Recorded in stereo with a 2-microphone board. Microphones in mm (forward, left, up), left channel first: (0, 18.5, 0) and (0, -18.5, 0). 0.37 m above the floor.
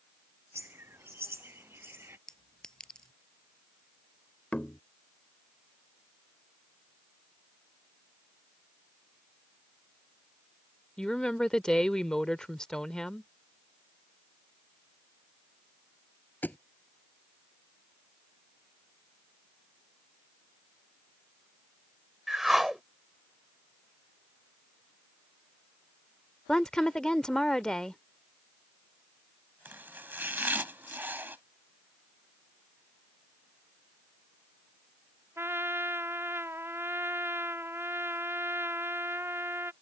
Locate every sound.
0.5 s a bird: 75° right (ahead or behind)
2.3 s a clink: 20° left (ahead or behind)
4.5 s knocking: 30° left (ahead or behind)
11.0 s a woman speaking: 20° left (ahead or behind)
16.4 s a thud: 50° left (ahead or behind)
22.3 s a whoosh: 10° right (ahead or behind)
26.5 s a woman speaking: 20° left (ahead or behind)
29.6 s chopping: 55° right (ahead or behind)
35.4 s a trumpet: 75° right (ahead or behind)